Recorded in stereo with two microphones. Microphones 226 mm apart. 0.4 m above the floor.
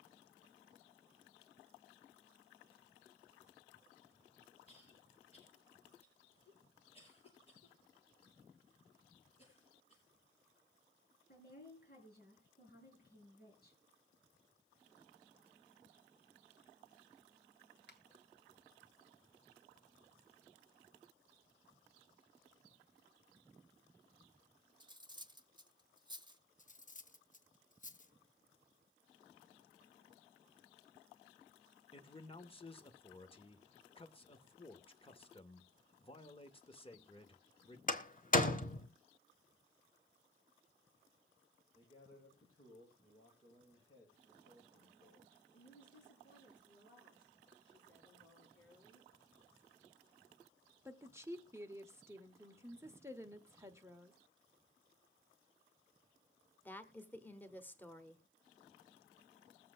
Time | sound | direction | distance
4.7 | a cough | 25° left (ahead or behind) | 6.5 m
11.3 | a woman speaking | 40° left (ahead or behind) | 4.5 m
17.9 | a finger snap | 50° left (ahead or behind) | 1.8 m
24.8 | cutlery clinking | 20° right (ahead or behind) | 0.7 m
26.6 | cutlery clinking | 35° left (ahead or behind) | 0.5 m
31.9 | a man speaking | 25° left (ahead or behind) | 0.9 m
37.9 | a door slam | 35° left (ahead or behind) | 1.2 m
41.7 | a man speaking | 30° left (ahead or behind) | 10 m
45.5 | a woman speaking | 55° left (ahead or behind) | 6.5 m
50.9 | a woman speaking | 10° right (ahead or behind) | 0.9 m
56.6 | a woman speaking | 10° left (ahead or behind) | 1.1 m